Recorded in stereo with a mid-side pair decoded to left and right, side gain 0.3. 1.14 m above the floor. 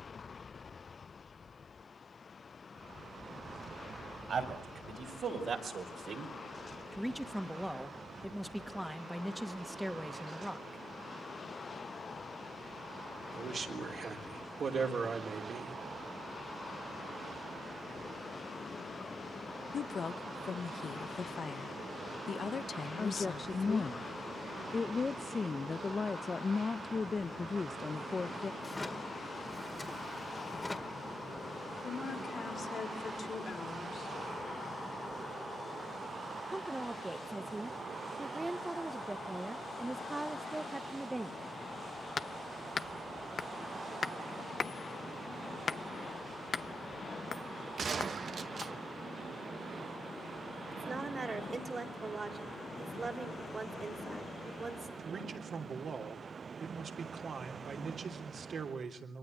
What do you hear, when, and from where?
4.3 s a man speaking: 65° right, 6.5 m; by 6.3 s 75° right, 4 m
6.9 s a man speaking: straight ahead, 1.9 m
13.3 s a man speaking: 65° right, 4 m
19.7 s a woman speaking: 65° left, 0.8 m
23.0 s a woman speaking: 45° left, 0.6 m
28.6 s a drawer: 30° left, 2 m
31.8 s a woman speaking: 70° left, 4.5 m
36.5 s a woman speaking: 20° right, 0.8 m
42.2 s hammering: 60° left, 0.8 m
47.8 s a gunshot: 60° right, 1.1 m
50.7 s a woman speaking: 50° right, 3.5 m
55.0 s a man speaking: 65° right, 3.5 m